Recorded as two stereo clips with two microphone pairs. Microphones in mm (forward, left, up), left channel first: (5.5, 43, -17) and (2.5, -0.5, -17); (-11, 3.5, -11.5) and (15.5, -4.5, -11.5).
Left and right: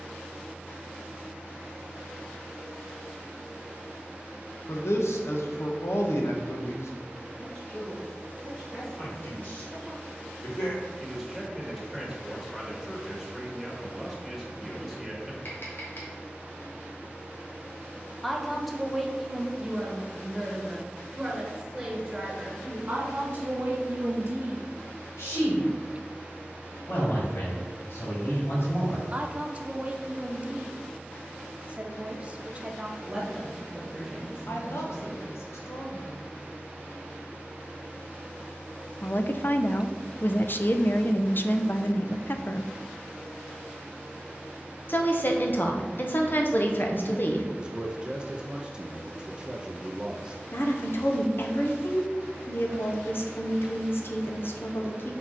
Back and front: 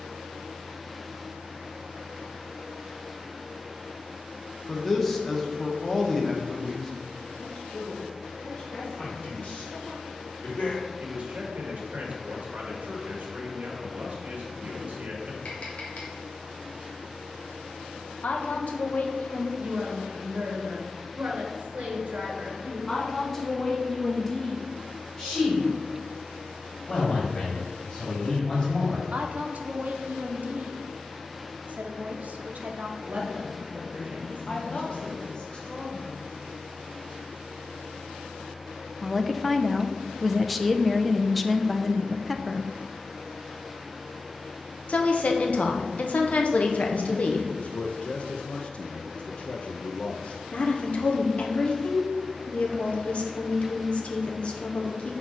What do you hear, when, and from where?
4.7 s a man speaking: 80° left, 1.2 m
7.4 s a woman speaking: 155° left, 1.9 m
9.0 s a man speaking: 130° left, 3 m
11.0 s a man speaking: 5° left, 2 m
15.4 s tapping: 125° left, 1.5 m
18.2 s a woman speaking: straight behind, 1.0 m
19.6 s a woman speaking: 5° right, 1.6 m
22.9 s a woman speaking: 125° right, 1.6 m
25.2 s a woman speaking: 95° left, 3 m
26.9 s a man speaking: 110° left, 3 m
29.1 s a woman speaking: 25° right, 0.9 m
33.0 s a woman speaking: 15° right, 1.4 m
34.5 s a woman speaking: 105° left, 1.5 m
39.0 s a woman speaking: 75° left, 0.5 m
44.9 s a woman speaking: 130° left, 1.0 m
47.5 s a man speaking: 160° right, 0.6 m
50.5 s a woman speaking: 120° left, 1.0 m